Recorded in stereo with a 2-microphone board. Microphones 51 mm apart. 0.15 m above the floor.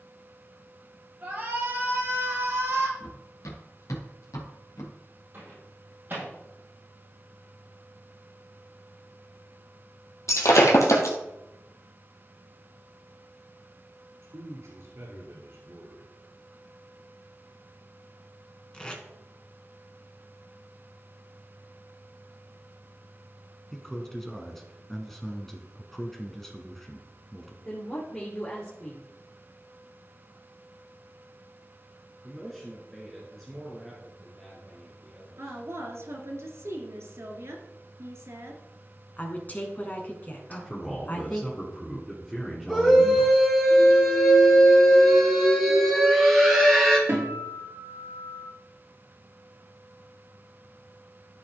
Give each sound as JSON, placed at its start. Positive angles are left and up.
{"t": 1.2, "sound": "a shout", "side_deg": -30, "distance_m": 4.0}
{"t": 3.0, "sound": "running footsteps", "side_deg": 70, "distance_m": 3.0}
{"t": 5.3, "sound": "a microwave", "side_deg": -40, "distance_m": 4.5}
{"t": 10.3, "sound": "breaking glass", "side_deg": 75, "distance_m": 1.7}
{"t": 14.2, "sound": "a man speaking", "side_deg": -60, "distance_m": 2.5}
{"t": 18.7, "sound": "tape being pulled", "side_deg": 20, "distance_m": 1.3}
{"t": 23.7, "sound": "a man speaking", "side_deg": 5, "distance_m": 1.2}
{"t": 27.6, "sound": "a woman speaking", "side_deg": 25, "distance_m": 2.5}
{"t": 32.2, "sound": "a man speaking", "side_deg": 5, "distance_m": 1.6}
{"t": 35.4, "sound": "a woman speaking", "side_deg": -60, "distance_m": 2.0}
{"t": 39.2, "sound": "a woman speaking", "side_deg": 35, "distance_m": 1.4}
{"t": 40.5, "sound": "a man speaking", "side_deg": 10, "distance_m": 2.0}
{"t": 42.7, "sound": "a scream", "side_deg": 0, "distance_m": 3.0}
{"t": 47.1, "sound": "a guitar", "side_deg": -50, "distance_m": 5.0}